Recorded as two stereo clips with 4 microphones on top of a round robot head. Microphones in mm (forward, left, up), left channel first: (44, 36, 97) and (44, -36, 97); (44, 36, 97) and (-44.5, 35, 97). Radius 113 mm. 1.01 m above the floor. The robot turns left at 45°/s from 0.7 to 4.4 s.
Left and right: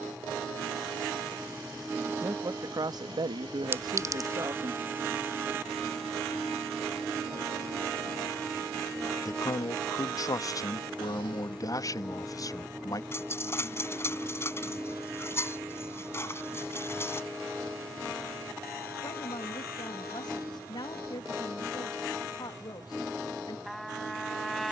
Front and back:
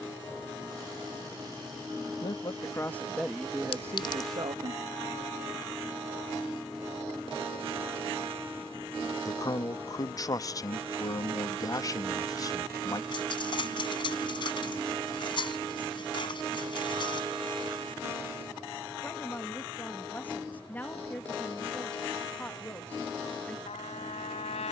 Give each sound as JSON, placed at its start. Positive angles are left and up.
{"t": 2.1, "sound": "a man speaking", "azimuth_deg": -35}
{"t": 3.7, "sound": "a clink", "azimuth_deg": -35}
{"t": 9.2, "sound": "a man speaking", "azimuth_deg": 50}
{"t": 13.1, "sound": "a dropped coin", "azimuth_deg": 35}
{"t": 19.0, "sound": "a woman speaking", "azimuth_deg": 70}
{"t": 23.7, "sound": "a trumpet", "azimuth_deg": 0}